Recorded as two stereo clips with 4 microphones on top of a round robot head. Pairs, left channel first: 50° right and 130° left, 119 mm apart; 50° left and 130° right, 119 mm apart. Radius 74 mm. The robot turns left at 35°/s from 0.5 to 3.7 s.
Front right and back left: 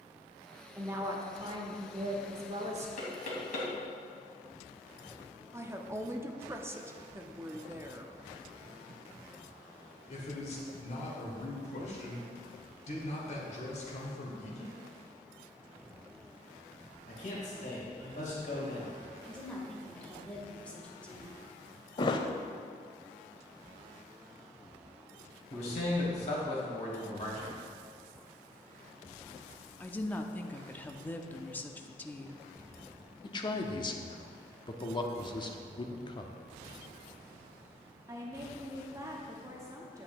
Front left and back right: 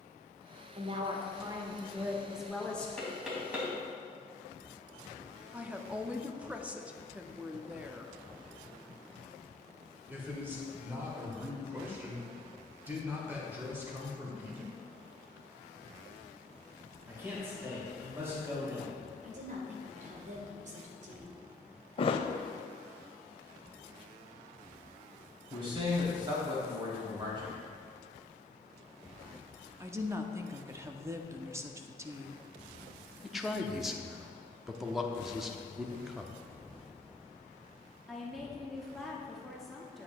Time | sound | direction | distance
0.8 | a woman speaking | 160° right | 1.5 m
3.0 | knocking | 35° right | 3 m
5.5 | a woman speaking | 165° left | 0.7 m
10.1 | a man speaking | 60° right | 2.5 m
17.1 | a man speaking | 60° right | 3 m
19.2 | a woman speaking | 130° right | 1.8 m
22.0 | a thud | 5° left | 0.6 m
25.5 | a man speaking | 80° right | 3.5 m
29.8 | a woman speaking | 105° right | 0.7 m
33.2 | a man speaking | 45° right | 0.9 m
38.1 | a woman speaking | 135° left | 1.3 m